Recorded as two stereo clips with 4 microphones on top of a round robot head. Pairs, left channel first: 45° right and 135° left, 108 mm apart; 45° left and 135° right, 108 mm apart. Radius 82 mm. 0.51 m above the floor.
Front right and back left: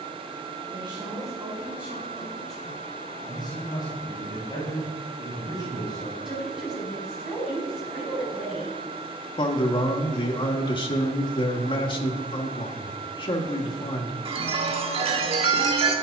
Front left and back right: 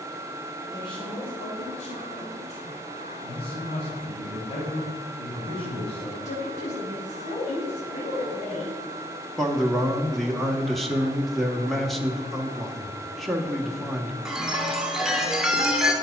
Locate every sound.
0.7 s a woman speaking: 90° left, 2 m; by 2.9 s 40° left, 4 m
3.2 s a man speaking: 5° left, 3 m
6.2 s a woman speaking: 50° left, 5 m
9.4 s a man speaking: 45° right, 1.2 m
14.2 s a chime: 140° left, 1.7 m